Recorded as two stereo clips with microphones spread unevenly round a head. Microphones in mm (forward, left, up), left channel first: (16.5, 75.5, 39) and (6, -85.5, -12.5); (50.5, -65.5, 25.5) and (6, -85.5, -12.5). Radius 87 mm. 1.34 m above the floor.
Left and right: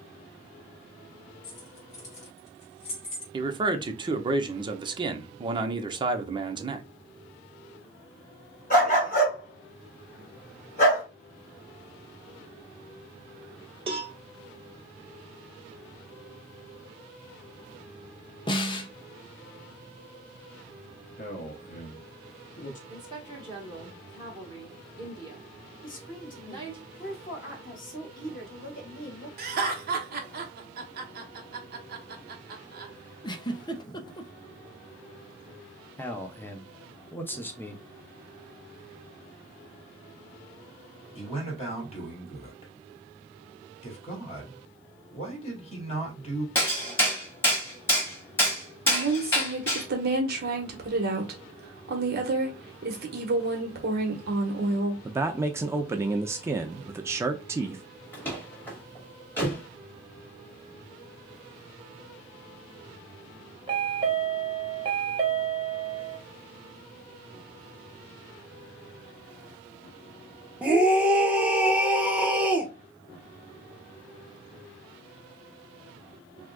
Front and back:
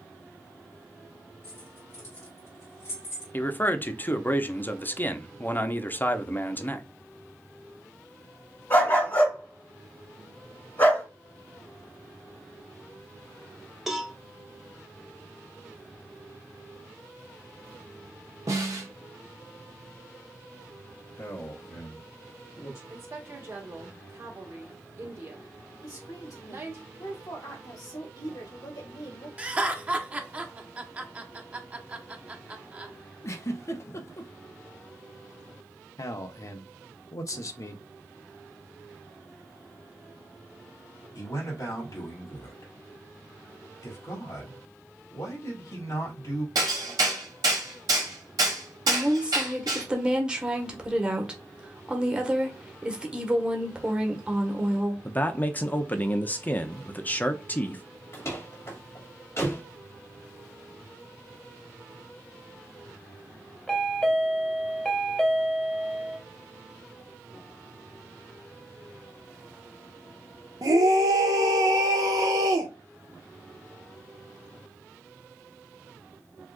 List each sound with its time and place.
1.4 s keys jangling: 50° left, 2.5 m; by 3.2 s 30° left, 3 m
3.3 s a man speaking: 55° right, 0.8 m
8.7 s a dog barking: 50° left, 3 m
13.9 s a cowbell: 30° right, 1.1 m
18.5 s a snare drum: 150° left, 0.5 m
21.2 s a man speaking: 45° left, 0.9 m
22.9 s a woman speaking: 155° right, 1.5 m
25.8 s a woman speaking: 45° left, 2.5 m
29.4 s laughter: 110° right, 1.2 m
33.2 s a giggle: 25° left, 0.6 m
36.0 s a man speaking: 5° left, 0.8 m
41.1 s a man speaking: 30° left, 2.5 m
46.5 s hammering: 140° left, 1.1 m
48.9 s a woman speaking: 100° right, 1.3 m
55.0 s a man speaking: 75° right, 0.5 m
58.1 s a door slam: 10° left, 2 m
63.7 s a chime: 25° right, 1.4 m
70.6 s a scream: straight behind, 0.9 m